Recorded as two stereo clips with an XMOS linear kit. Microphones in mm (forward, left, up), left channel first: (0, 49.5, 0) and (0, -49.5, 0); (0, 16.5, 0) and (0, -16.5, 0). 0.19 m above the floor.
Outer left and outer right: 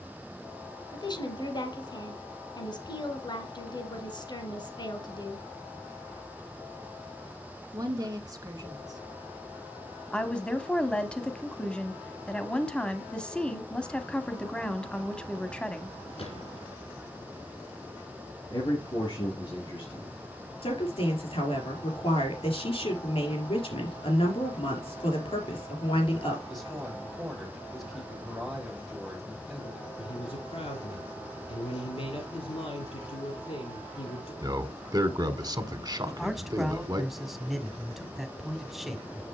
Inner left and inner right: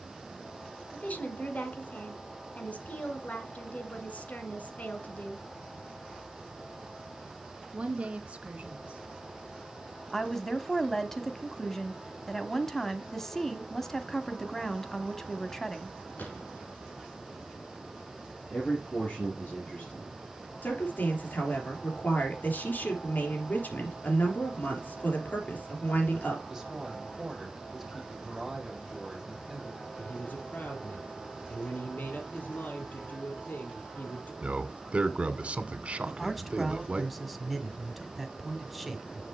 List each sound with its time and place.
0.9 s a woman speaking: 50° left (ahead or behind), 1.6 m
7.7 s a woman speaking: 40° right (ahead or behind), 2.0 m
10.1 s a woman speaking: 10° left (ahead or behind), 1.0 m
16.2 s a gunshot: 75° left (ahead or behind), 5 m
18.5 s a man speaking: 50° left (ahead or behind), 5 m
20.6 s a woman speaking: 65° left (ahead or behind), 3.5 m
26.5 s a woman speaking: centre (ahead or behind), 6 m
30.0 s a man speaking: 70° left (ahead or behind), 4.5 m
34.4 s a man speaking: 40° right (ahead or behind), 1.4 m
36.0 s a man speaking: centre (ahead or behind), 1.2 m